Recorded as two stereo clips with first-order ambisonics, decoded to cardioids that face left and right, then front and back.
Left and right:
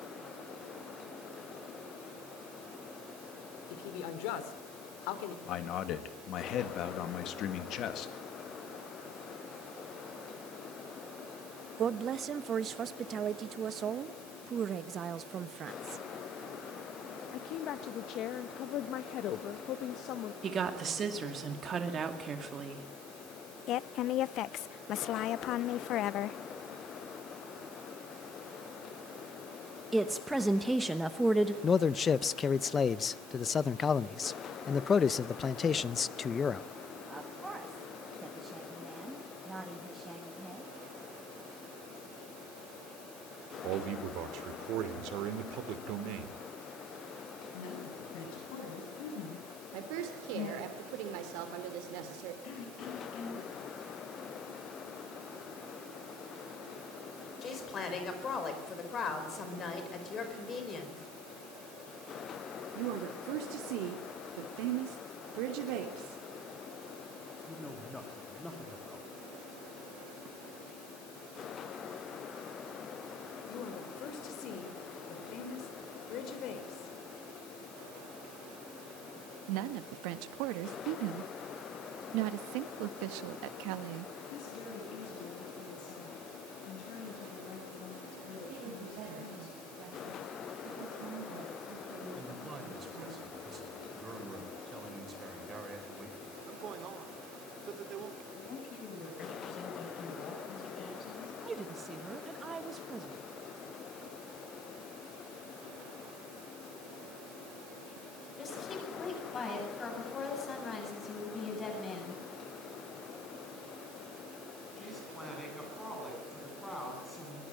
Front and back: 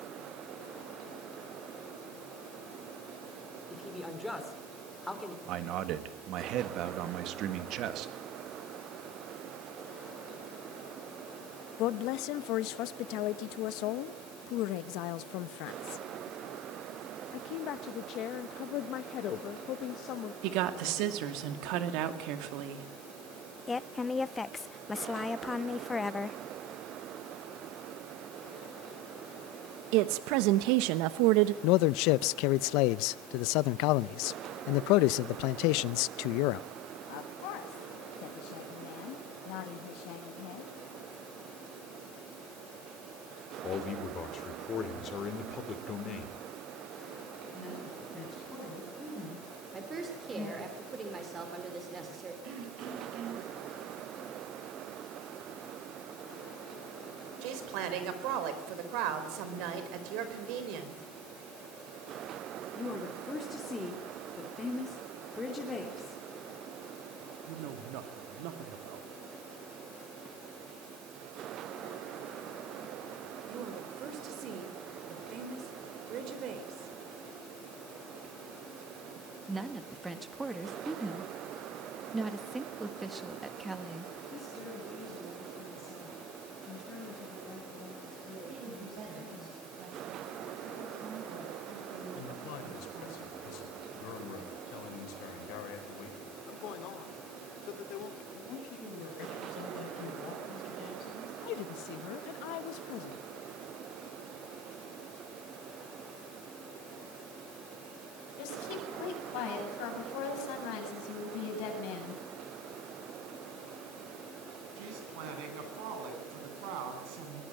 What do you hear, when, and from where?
3.7 s a man speaking: 85° left, 3 m
5.5 s a man speaking: 135° left, 1.8 m
11.8 s a woman speaking: 30° right, 0.8 m
17.3 s a woman speaking: 45° left, 0.9 m
20.4 s a woman speaking: 155° right, 2.5 m
23.7 s a woman speaking: 70° left, 0.6 m
29.9 s a woman speaking: 175° right, 1.0 m
31.6 s a man speaking: 20° left, 0.6 m
37.1 s a woman speaking: 5° right, 2 m
43.6 s a man speaking: 60° right, 3 m
47.5 s a woman speaking: 90° left, 8.5 m
49.7 s a woman speaking: 105° right, 3 m
52.4 s throat clearing: 135° left, 3.5 m
57.4 s a woman speaking: 155° left, 4.5 m
62.8 s a woman speaking: 75° right, 3 m
67.5 s a man speaking: 170° left, 2.5 m
73.5 s a woman speaking: 130° left, 3.5 m
79.5 s a woman speaking: 95° right, 1.6 m
84.3 s a woman speaking: 75° left, 8.5 m
88.5 s a woman speaking: 130° right, 5.5 m
92.2 s a man speaking: 20° right, 4.5 m
96.5 s a man speaking: 35° right, 3 m
98.3 s a man speaking: 40° left, 8 m
101.4 s a woman speaking: 20° right, 1.3 m
108.4 s a woman speaking: 25° left, 8 m
114.8 s a woman speaking: 175° left, 9 m